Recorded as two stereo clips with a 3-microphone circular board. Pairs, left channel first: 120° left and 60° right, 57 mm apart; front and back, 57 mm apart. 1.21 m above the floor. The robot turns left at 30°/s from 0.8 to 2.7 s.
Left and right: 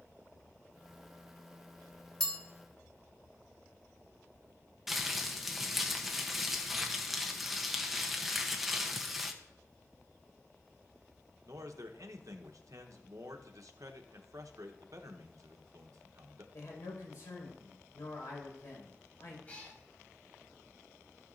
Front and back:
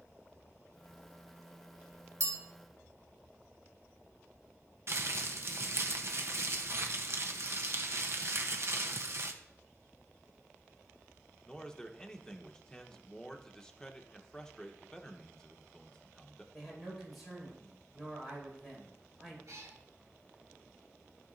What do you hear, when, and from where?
2.2 s a bell: 160° right, 1.5 m; by 2.3 s 165° right, 1.5 m
4.9 s crumpling: 145° right, 0.9 m
11.4 s a man speaking: 75° right, 1.0 m
16.5 s a man speaking: 90° left, 5.5 m
19.5 s a cat meowing: straight behind, 3 m